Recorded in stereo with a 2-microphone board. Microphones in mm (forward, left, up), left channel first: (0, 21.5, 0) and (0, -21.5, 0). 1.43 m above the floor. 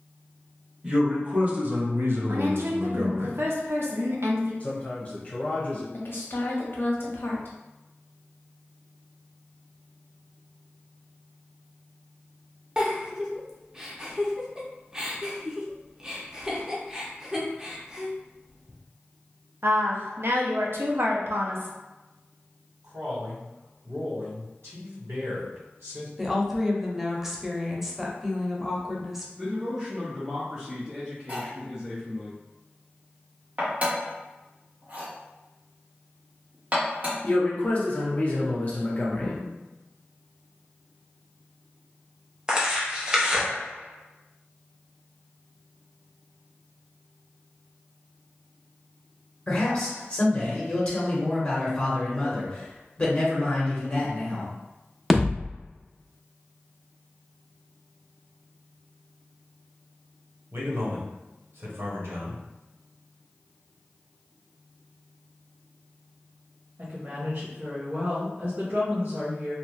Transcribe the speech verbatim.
Your request is unreasonable, On entering the room, the first person and the... Sometimes the Tirages... Like a star that dwelt apart. Ah, now you are too hard upon us. Crawling, rolling, teeth bared. They all three of them now experience that feeling of awkwardness. The devotion of democracy to education is a familiar. Your request is unreasonable, Mister Montgomery. Perhaps someday you'll tell me more about our father and mother, but never mind even that now. Wait a moment, said Farmer John. I can manage it very well, as the Drummonds are here.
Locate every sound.
0.8 s a man speaking: 25° right (ahead or behind), 1.1 m; by 3.3 s 50° right (ahead or behind), 0.7 m
2.3 s a woman speaking: 75° right (ahead or behind), 0.6 m
4.6 s a man speaking: 35° left (ahead or behind), 1.0 m
5.9 s a woman speaking: 55° left (ahead or behind), 0.8 m
12.8 s a giggle: 15° right (ahead or behind), 0.6 m
19.6 s a woman speaking: 60° right (ahead or behind), 0.5 m
22.8 s a man speaking: 85° right, 1.7 m
26.2 s a woman speaking: 5° right (ahead or behind), 0.7 m
29.4 s a man speaking: 20° right (ahead or behind), 0.7 m
31.3 s cutlery clinking: 40° right (ahead or behind), 1.3 m
37.2 s a man speaking: 35° left (ahead or behind), 0.8 m
42.5 s tearing paper: 20° right (ahead or behind), 0.8 m
49.5 s a man speaking: 25° left (ahead or behind), 0.9 m
55.1 s a thud: 10° right (ahead or behind), 0.7 m
60.5 s a man speaking: 70° right (ahead or behind), 1.0 m
66.8 s a woman speaking: 75° right (ahead or behind), 1.1 m